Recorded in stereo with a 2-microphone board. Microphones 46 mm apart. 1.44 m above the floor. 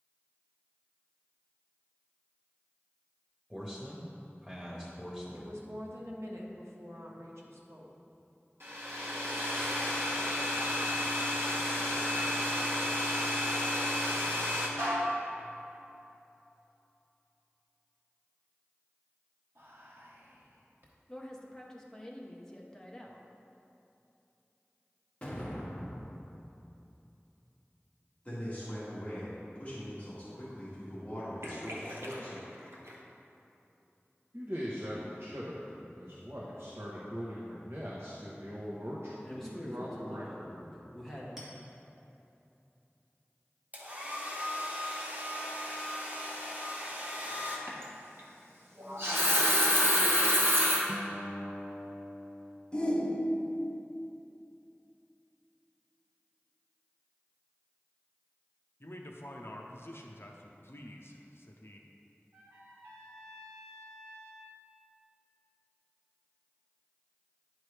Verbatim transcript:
I asked It hoarsely. was more than a minute before Aunt Rachel spoke. Nor has the practice by any means yet died out. Then they swam away, pushing themselves quickly through the water with swift strokes. A few days after Chip and his wife started building their nest in the old orchard, It was pretty wrong for Riker, who had You may define our positions as you please, said he.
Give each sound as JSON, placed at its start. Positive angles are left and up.
{"t": 3.5, "sound": "a man speaking", "side_deg": -5, "distance_m": 0.8}
{"t": 5.3, "sound": "a woman speaking", "side_deg": -80, "distance_m": 1.1}
{"t": 8.6, "sound": "a hair dryer", "side_deg": -65, "distance_m": 1.3}
{"t": 14.8, "sound": "dishes clattering", "side_deg": -65, "distance_m": 2.5}
{"t": 19.6, "sound": "whispering", "side_deg": -55, "distance_m": 1.2}
{"t": 21.1, "sound": "a woman speaking", "side_deg": 10, "distance_m": 0.8}
{"t": 25.2, "sound": "an explosion", "side_deg": 20, "distance_m": 1.2}
{"t": 28.2, "sound": "a man speaking", "side_deg": 30, "distance_m": 2.0}
{"t": 31.4, "sound": "a splash", "side_deg": -70, "distance_m": 0.9}
{"t": 34.3, "sound": "a man speaking", "side_deg": -65, "distance_m": 0.9}
{"t": 39.2, "sound": "a man speaking", "side_deg": 5, "distance_m": 1.6}
{"t": 41.4, "sound": "a clink", "side_deg": -10, "distance_m": 1.5}
{"t": 43.7, "sound": "a hair dryer", "side_deg": -35, "distance_m": 0.9}
{"t": 47.7, "sound": "a running tap", "side_deg": -55, "distance_m": 1.1}
{"t": 50.9, "sound": "a guitar", "side_deg": -15, "distance_m": 1.3}
{"t": 52.7, "sound": "a shout", "side_deg": 20, "distance_m": 0.6}
{"t": 58.8, "sound": "a man speaking", "side_deg": 60, "distance_m": 0.6}
{"t": 62.3, "sound": "a trumpet", "side_deg": -65, "distance_m": 1.2}